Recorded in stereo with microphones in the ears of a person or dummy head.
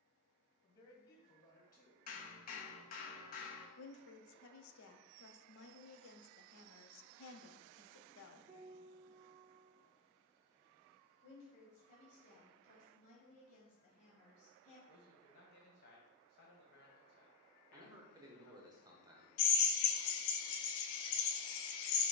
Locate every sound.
0.6 s a man speaking: 20° left (ahead or behind), 1.4 m
2.1 s hammering: 55° left (ahead or behind), 0.8 m
3.8 s a woman speaking: 75° left (ahead or behind), 0.6 m
8.5 s a piano: 45° right (ahead or behind), 1.6 m
11.2 s a woman speaking: 35° left (ahead or behind), 1.1 m
14.9 s a man speaking: 65° left (ahead or behind), 1.2 m
17.7 s a man speaking: 15° right (ahead or behind), 0.8 m
19.4 s a drill: 75° left (ahead or behind), 0.7 m